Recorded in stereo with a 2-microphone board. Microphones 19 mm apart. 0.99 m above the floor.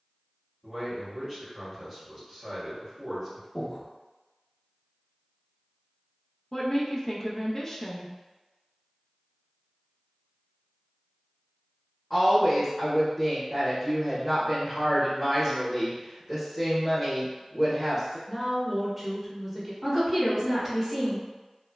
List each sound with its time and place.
0.6 s a man speaking: 15° right (ahead or behind), 1.8 m
3.5 s breathing: 60° left (ahead or behind), 0.8 m
6.5 s a woman speaking: 20° left (ahead or behind), 0.5 m
12.1 s a woman speaking: centre (ahead or behind), 0.7 m
18.3 s a woman speaking: 10° right (ahead or behind), 0.7 m
19.8 s a woman speaking: 20° right (ahead or behind), 2.0 m